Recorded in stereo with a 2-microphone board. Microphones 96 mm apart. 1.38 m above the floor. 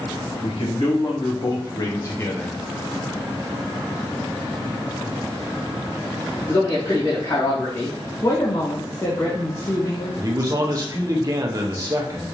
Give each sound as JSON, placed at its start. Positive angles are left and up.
{"t": 0.4, "sound": "a man speaking", "side_deg": 60, "distance_m": 1.6}
{"t": 6.5, "sound": "a man speaking", "side_deg": 50, "distance_m": 1.1}
{"t": 8.2, "sound": "a man speaking", "side_deg": 50, "distance_m": 1.3}
{"t": 10.2, "sound": "a man speaking", "side_deg": -35, "distance_m": 0.7}